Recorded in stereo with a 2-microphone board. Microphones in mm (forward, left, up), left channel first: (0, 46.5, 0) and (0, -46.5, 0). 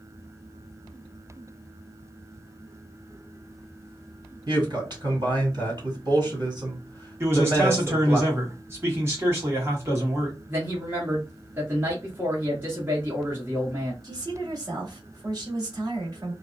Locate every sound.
4.5 s a woman speaking: 45° right (ahead or behind), 1.8 m
7.2 s a man speaking: 25° right (ahead or behind), 1.1 m
10.5 s a man speaking: 20° right (ahead or behind), 1.1 m
14.0 s a woman speaking: 45° right (ahead or behind), 1.3 m